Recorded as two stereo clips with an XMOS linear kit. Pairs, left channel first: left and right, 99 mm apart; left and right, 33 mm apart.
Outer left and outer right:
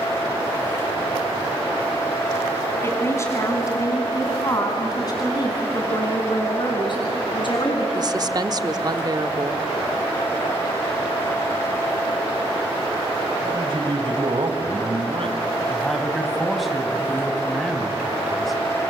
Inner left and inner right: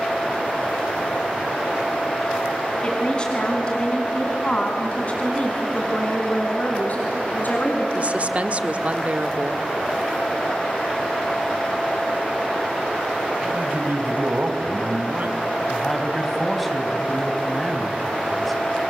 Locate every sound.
2.8 s a woman speaking: 25° left (ahead or behind), 5 m; by 7.8 s 55° left (ahead or behind), 5.5 m
8.0 s a woman speaking: 40° right (ahead or behind), 1.1 m
13.4 s a man speaking: 60° right (ahead or behind), 3 m
15.7 s a man speaking: centre (ahead or behind), 3 m